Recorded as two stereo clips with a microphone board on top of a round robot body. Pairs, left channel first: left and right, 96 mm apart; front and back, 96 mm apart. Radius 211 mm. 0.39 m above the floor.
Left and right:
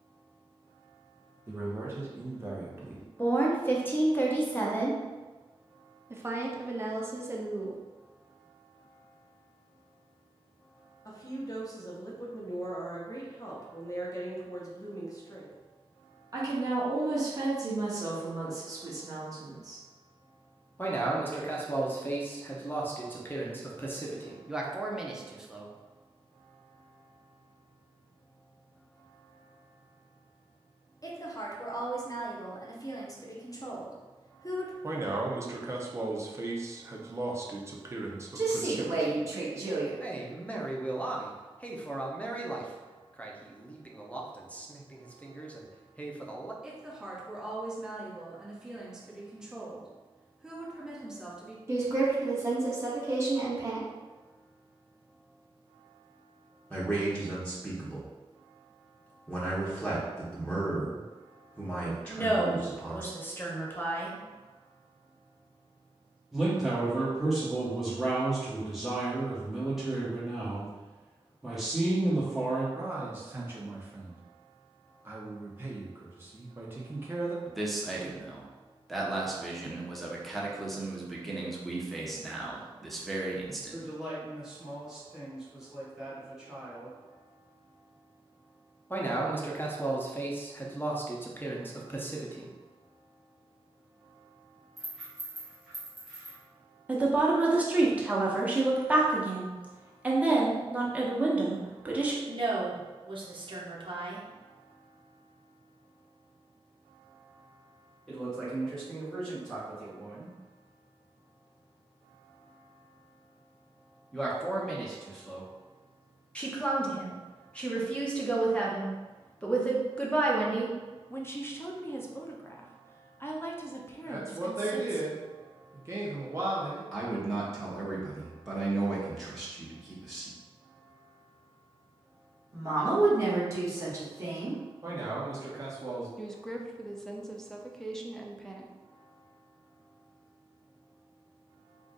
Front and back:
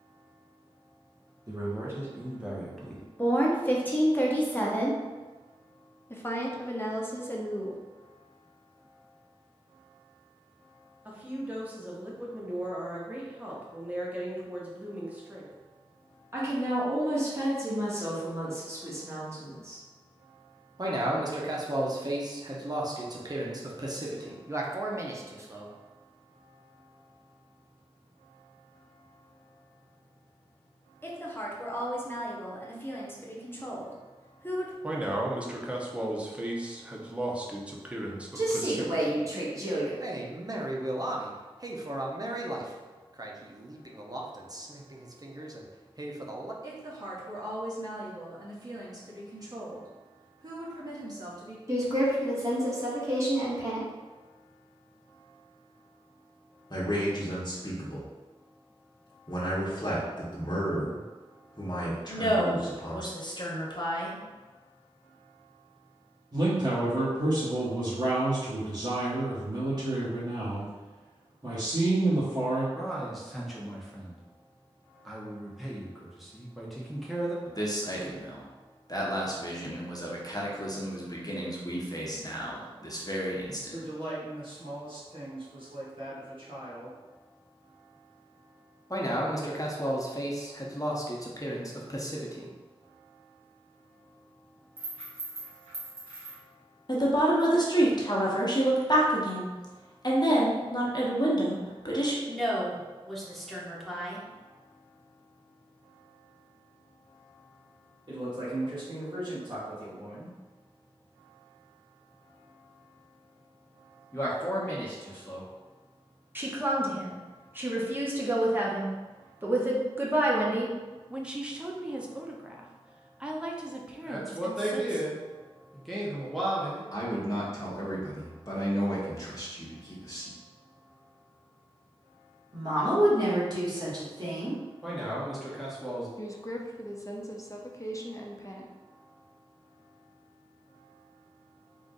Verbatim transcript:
He reverted invariably. Born fifteen thirty-seven. Defiant of analysis and rule. A few doses of liquid manure are a great help when they are getting towards blooming strength. I can now almost fancy myself amongst Swiss mountains. By now, Mister Caswell's face had lost its appearance of passivity. You are four minutes too slow. If the heart were always malleable and the feelings could be controlled, who would... By now, Mister Caswell's face had lost its appearance of Just passivity. See the way you treat Julia. Hey, merry will I. Hey for a merry life, cried he, leaping aloft and snapping his fingers, and hey for the life. If the heart were always malleable and the feelings could be controlled, who would permit himself to be... He was gripped with a sense of suffocation and panic. My rage is unspeakable. When I reflect that the murderer, whom I have turned no, upon... was the stern reply. Linked, however, Percival was roused to a desire of military renown by seeing in the far... Rise, Sancho, my friend. I will repay your courtesy by taking care of them. This I do know. That last vision was of a cataclysm whose beginnings we face now, this very instant. The delight in the smallest things was like that of a child. By now, Mister Caswell's face had lost its appearance of passivity. At the bottom of the street, however, she looked back again, and then, not at a window, but as she... No, was the stern reply. It looked like an interesting diversion to talk with you, woman. You are four minutes too slow. She clung to him. She refused to go without him. But with a goodbye, Wendy. When she showed me his photograph, I liked his appearance. That's what they sense. did. It gave him a wild minute. I would not tell everybody, but I know I can trust you to keep a secret. Mama would never do such a thing. By now, Mister Caswell's... He was gripped with a sense of suffocation and panic.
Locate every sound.
1.5 s a man speaking: 150° right, 1.5 m; by 3.1 s 60° right, 1.2 m
3.2 s a woman speaking: 50° left, 1.2 m
6.1 s a woman speaking: 45° right, 0.9 m
11.1 s a woman speaking: 115° left, 1.3 m
16.3 s a woman speaking: 130° right, 1.7 m
20.8 s a man speaking: 150° left, 1.0 m
24.5 s a man speaking: 170° right, 1.0 m
31.0 s a woman speaking: 55° left, 1.2 m
34.8 s a man speaking: 115° right, 0.9 m
38.4 s a woman speaking: 140° right, 1.8 m
40.0 s a man speaking: 160° left, 0.9 m
46.6 s a woman speaking: 170° right, 1.7 m
51.7 s a woman speaking: 140° right, 1.7 m
56.7 s a man speaking: 15° left, 1.2 m
62.1 s a woman speaking: 25° left, 1.2 m
66.3 s a man speaking: 175° right, 1.9 m
72.7 s a man speaking: 95° right, 1.0 m
77.5 s a man speaking: straight ahead, 1.2 m
83.7 s a man speaking: 175° right, 1.9 m
88.9 s a man speaking: 30° left, 0.9 m
94.8 s a rattle: straight behind, 1.8 m
96.9 s a woman speaking: 20° right, 1.2 m
102.3 s a woman speaking: 90° right, 1.3 m
108.1 s a man speaking: 170° left, 1.8 m
114.1 s a man speaking: 5° left, 1.2 m
116.3 s a woman speaking: 150° left, 1.2 m
121.1 s a woman speaking: 115° left, 0.8 m
124.1 s a man speaking: 90° right, 1.1 m
126.9 s a man speaking: straight ahead, 1.3 m
132.5 s a woman speaking: 145° right, 2.0 m
134.8 s a man speaking: 95° right, 1.5 m
136.2 s a woman speaking: 5° left, 0.8 m